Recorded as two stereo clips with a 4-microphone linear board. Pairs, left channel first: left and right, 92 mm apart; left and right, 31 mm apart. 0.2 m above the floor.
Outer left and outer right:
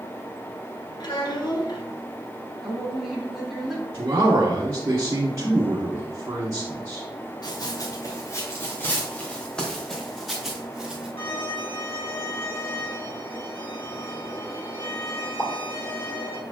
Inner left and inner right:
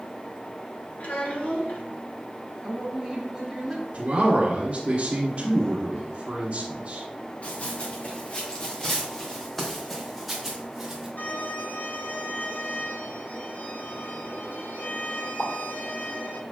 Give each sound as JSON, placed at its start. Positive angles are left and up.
{"t": 1.0, "sound": "a child speaking", "side_deg": 55, "distance_m": 1.9}
{"t": 2.6, "sound": "a woman speaking", "side_deg": -5, "distance_m": 1.5}
{"t": 3.9, "sound": "a man speaking", "side_deg": -35, "distance_m": 1.5}
{"t": 7.4, "sound": "running footsteps", "side_deg": 50, "distance_m": 2.0}
{"t": 11.2, "sound": "a violin", "side_deg": 90, "distance_m": 1.8}
{"t": 15.4, "sound": "a pop", "side_deg": 25, "distance_m": 2.5}